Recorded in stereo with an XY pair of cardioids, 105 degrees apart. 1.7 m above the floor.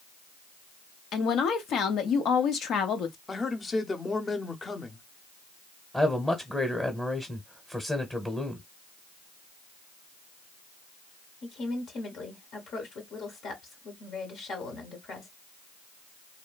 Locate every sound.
1.1 s a woman speaking: 70° left, 0.8 m
3.3 s a man speaking: 30° left, 0.8 m
5.9 s a man speaking: 15° left, 1.0 m
11.4 s a woman speaking: 65° left, 1.1 m